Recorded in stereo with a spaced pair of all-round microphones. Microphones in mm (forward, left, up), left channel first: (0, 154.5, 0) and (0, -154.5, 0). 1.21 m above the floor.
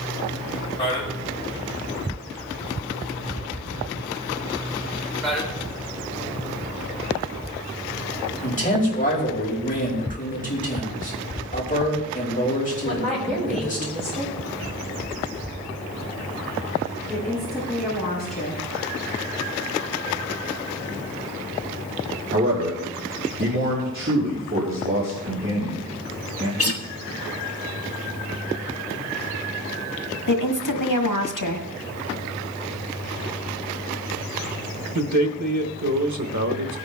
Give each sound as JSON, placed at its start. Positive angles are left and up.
{"t": 0.8, "sound": "a man speaking", "side_deg": 15, "distance_m": 6.0}
{"t": 5.2, "sound": "a man speaking", "side_deg": 0, "distance_m": 3.5}
{"t": 8.4, "sound": "a man speaking", "side_deg": 25, "distance_m": 6.5}
{"t": 12.8, "sound": "a woman speaking", "side_deg": -25, "distance_m": 6.5}
{"t": 17.1, "sound": "a woman speaking", "side_deg": 0, "distance_m": 9.0}
{"t": 22.3, "sound": "a man speaking", "side_deg": -40, "distance_m": 3.5}
{"t": 26.6, "sound": "a guitar", "side_deg": 50, "distance_m": 1.2}
{"t": 30.3, "sound": "a woman speaking", "side_deg": 85, "distance_m": 1.7}
{"t": 35.0, "sound": "a man speaking", "side_deg": -65, "distance_m": 1.2}